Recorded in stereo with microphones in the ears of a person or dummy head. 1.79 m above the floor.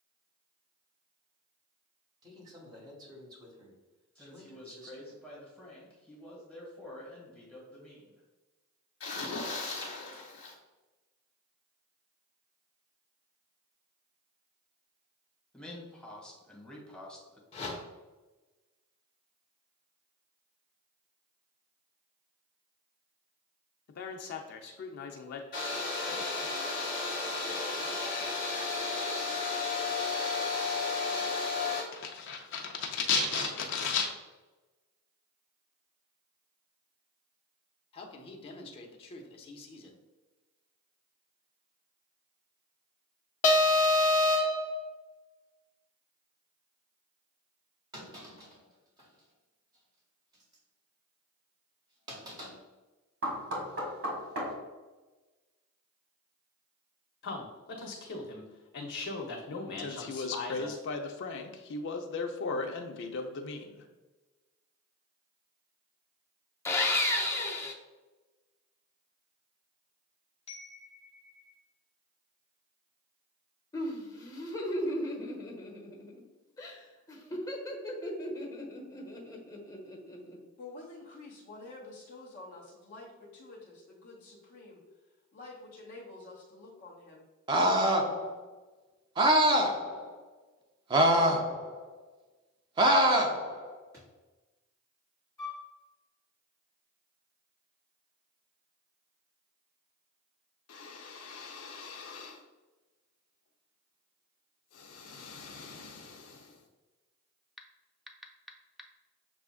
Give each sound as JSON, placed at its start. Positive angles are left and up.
{"t": 2.2, "sound": "a man speaking", "side_deg": -25, "distance_m": 1.9}
{"t": 4.2, "sound": "a man speaking", "side_deg": -5, "distance_m": 1.6}
{"t": 9.0, "sound": "a splash", "side_deg": 70, "distance_m": 1.2}
{"t": 15.5, "sound": "a man speaking", "side_deg": 5, "distance_m": 1.4}
{"t": 17.5, "sound": "a whoosh", "side_deg": 35, "distance_m": 1.0}
{"t": 23.9, "sound": "a man speaking", "side_deg": 60, "distance_m": 0.5}
{"t": 25.5, "sound": "a hair dryer", "side_deg": 50, "distance_m": 1.9}
{"t": 31.9, "sound": "tearing paper", "side_deg": 70, "distance_m": 0.5}
{"t": 37.9, "sound": "a man speaking", "side_deg": 30, "distance_m": 0.9}
{"t": 43.4, "sound": "an alarm", "side_deg": 40, "distance_m": 1.1}
{"t": 47.9, "sound": "a clunk", "side_deg": -25, "distance_m": 1.7}
{"t": 53.2, "sound": "knocking", "side_deg": -60, "distance_m": 1.7}
{"t": 57.2, "sound": "a man speaking", "side_deg": 60, "distance_m": 0.9}
{"t": 59.8, "sound": "a man speaking", "side_deg": 70, "distance_m": 0.7}
{"t": 66.7, "sound": "sawing", "side_deg": 15, "distance_m": 0.5}
{"t": 70.5, "sound": "a chime", "side_deg": 30, "distance_m": 0.8}
{"t": 73.7, "sound": "laughter", "side_deg": 20, "distance_m": 1.1}
{"t": 80.6, "sound": "a woman speaking", "side_deg": 45, "distance_m": 0.8}
{"t": 87.5, "sound": "a scream", "side_deg": -30, "distance_m": 0.7}
{"t": 93.9, "sound": "a thud", "side_deg": -20, "distance_m": 1.7}
{"t": 95.4, "sound": "a flute", "side_deg": 5, "distance_m": 1.5}
{"t": 100.7, "sound": "breathing", "side_deg": 80, "distance_m": 0.7}
{"t": 107.6, "sound": "typing on a keyboard", "side_deg": 0, "distance_m": 0.5}